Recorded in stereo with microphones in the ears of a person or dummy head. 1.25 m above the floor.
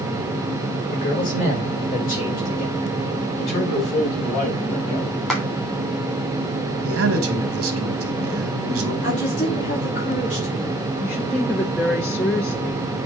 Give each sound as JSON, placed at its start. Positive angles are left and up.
{"t": 0.9, "sound": "a man speaking", "side_deg": 40, "distance_m": 6.0}
{"t": 3.4, "sound": "a man speaking", "side_deg": 15, "distance_m": 5.5}
{"t": 5.3, "sound": "a clap", "side_deg": 0, "distance_m": 3.0}
{"t": 6.8, "sound": "a man speaking", "side_deg": -75, "distance_m": 1.9}
{"t": 9.0, "sound": "a woman speaking", "side_deg": 40, "distance_m": 5.0}
{"t": 11.0, "sound": "a woman speaking", "side_deg": 10, "distance_m": 1.1}